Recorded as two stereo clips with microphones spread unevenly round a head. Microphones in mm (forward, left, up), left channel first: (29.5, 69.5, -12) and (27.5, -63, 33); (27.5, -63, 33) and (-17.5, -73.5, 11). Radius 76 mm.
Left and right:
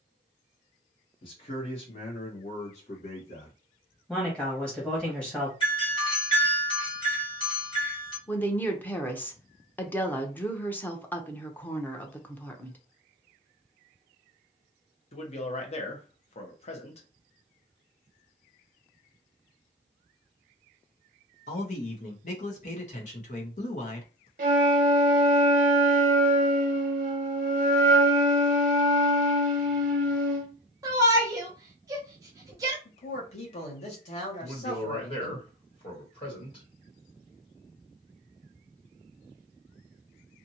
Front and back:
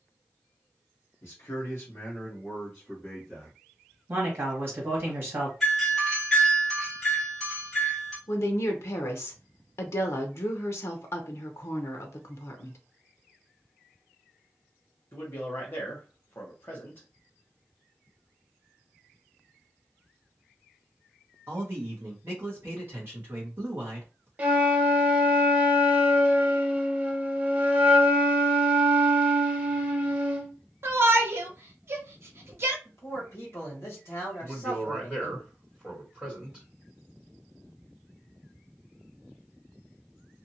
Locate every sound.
1.2 s a man speaking: 55° left, 0.9 m; by 3.5 s 125° left, 1.3 m
4.1 s a man speaking: 165° left, 1.3 m
5.6 s a doorbell: 115° left, 1.6 m
8.3 s a woman speaking: 10° left, 0.6 m
15.1 s a man speaking: 80° left, 0.9 m
21.5 s a man speaking: 130° left, 0.9 m
24.4 s a flute: 130° right, 1.0 m
30.8 s a shout: 160° right, 0.9 m
32.9 s a man speaking: 65° left, 1.4 m
34.4 s a man speaking: 130° left, 1.5 m